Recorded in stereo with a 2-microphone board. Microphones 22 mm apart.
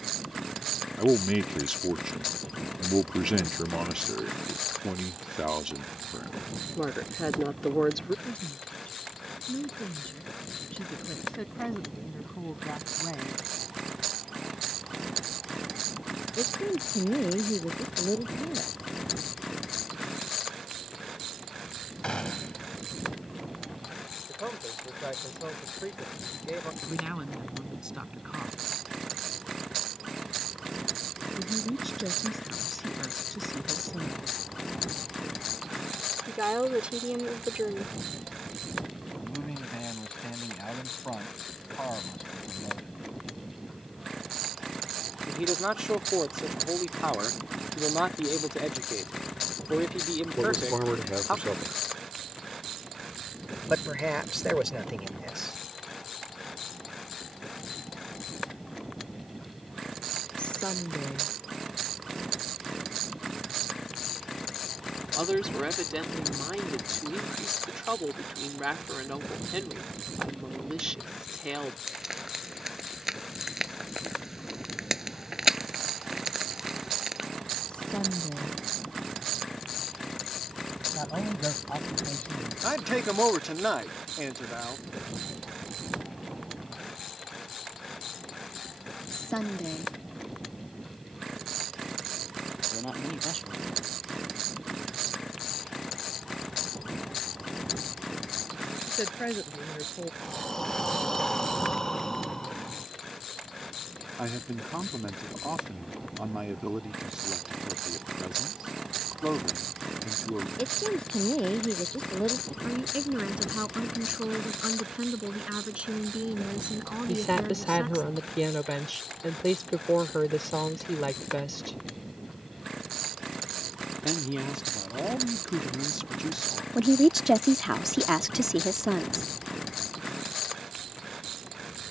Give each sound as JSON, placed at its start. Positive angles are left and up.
{"t": 1.0, "sound": "a man speaking", "side_deg": -30}
{"t": 6.8, "sound": "a woman speaking", "side_deg": 15}
{"t": 8.2, "sound": "a woman speaking", "side_deg": 70}
{"t": 11.3, "sound": "a woman speaking", "side_deg": 30}
{"t": 16.4, "sound": "a woman speaking", "side_deg": 70}
{"t": 22.0, "sound": "a gunshot", "side_deg": 45}
{"t": 24.3, "sound": "a man speaking", "side_deg": -5}
{"t": 26.8, "sound": "a man speaking", "side_deg": -30}
{"t": 31.4, "sound": "a woman speaking", "side_deg": 0}
{"t": 36.3, "sound": "a woman speaking", "side_deg": -60}
{"t": 39.2, "sound": "a man speaking", "side_deg": 45}
{"t": 45.3, "sound": "a man speaking", "side_deg": -30}
{"t": 50.4, "sound": "a man speaking", "side_deg": -55}
{"t": 53.7, "sound": "a man speaking", "side_deg": -25}
{"t": 60.4, "sound": "a woman speaking", "side_deg": 60}
{"t": 65.1, "sound": "a woman speaking", "side_deg": -30}
{"t": 71.9, "sound": "frying", "side_deg": -15}
{"t": 77.7, "sound": "a woman speaking", "side_deg": 45}
{"t": 81.0, "sound": "a man speaking", "side_deg": 75}
{"t": 82.6, "sound": "a man speaking", "side_deg": -10}
{"t": 89.1, "sound": "a woman speaking", "side_deg": 35}
{"t": 92.7, "sound": "a man speaking", "side_deg": 20}
{"t": 98.9, "sound": "a woman speaking", "side_deg": 80}
{"t": 100.2, "sound": "breathing", "side_deg": 25}
{"t": 104.2, "sound": "a man speaking", "side_deg": -35}
{"t": 110.6, "sound": "a woman speaking", "side_deg": 50}
{"t": 112.6, "sound": "a woman speaking", "side_deg": -55}
{"t": 117.1, "sound": "a woman speaking", "side_deg": 0}
{"t": 124.0, "sound": "a man speaking", "side_deg": -25}
{"t": 126.8, "sound": "a woman speaking", "side_deg": -20}